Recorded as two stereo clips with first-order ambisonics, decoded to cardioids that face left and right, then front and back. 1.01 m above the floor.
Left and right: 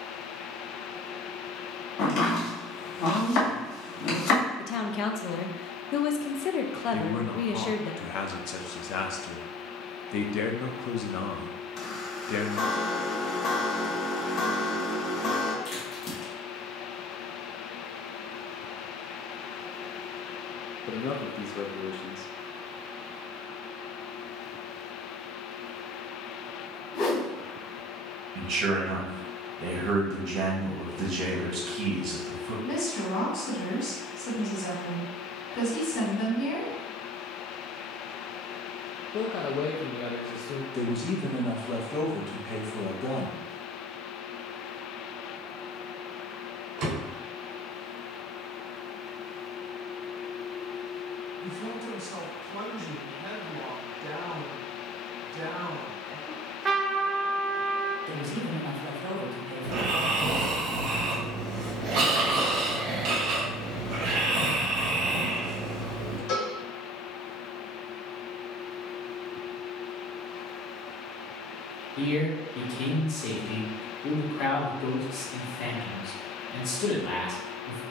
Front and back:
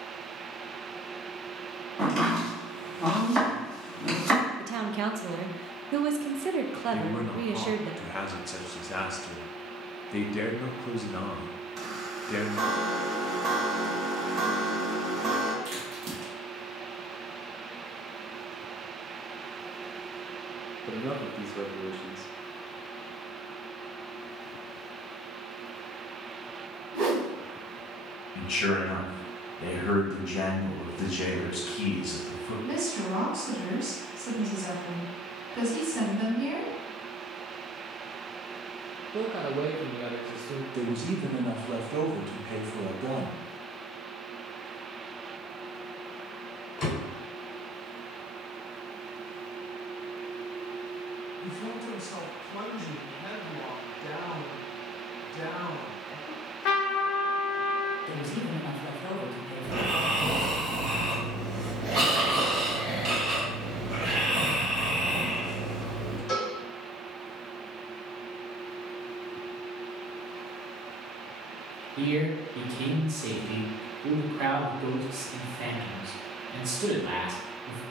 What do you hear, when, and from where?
2.0 s chopping: 120° left, 2 m
4.6 s a woman speaking: 135° left, 0.5 m
6.9 s a man speaking: 75° left, 0.6 m
11.8 s a chime: 125° left, 0.8 m
15.7 s a crack: 140° left, 1.5 m
20.9 s a man speaking: 105° left, 0.5 m
26.9 s a whoosh: 125° left, 2.5 m
28.4 s a man speaking: 50° right, 1.5 m
32.6 s a woman speaking: 140° left, 2.5 m
39.1 s a man speaking: 125° left, 0.6 m
40.7 s a man speaking: 150° left, 1.1 m
46.8 s a door slam: 60° right, 2 m
51.4 s a woman speaking: 60° right, 2 m
56.3 s a trumpet: 20° right, 0.9 m
58.1 s a man speaking: 50° right, 1.4 m
59.6 s snoring: 115° right, 1.5 m
66.3 s a cowbell: 65° left, 1.4 m
72.0 s a man speaking: 135° left, 1.6 m